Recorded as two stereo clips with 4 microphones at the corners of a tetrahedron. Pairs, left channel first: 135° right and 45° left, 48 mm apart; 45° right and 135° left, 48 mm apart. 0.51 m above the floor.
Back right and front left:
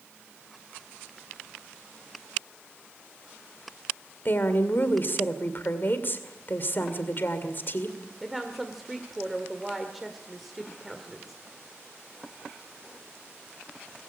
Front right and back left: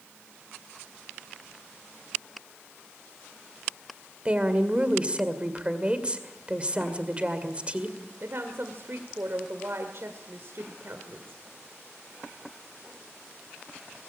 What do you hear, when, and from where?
4.2 s a woman speaking: 165° right, 2 m
8.2 s a woman speaking: 130° left, 1.4 m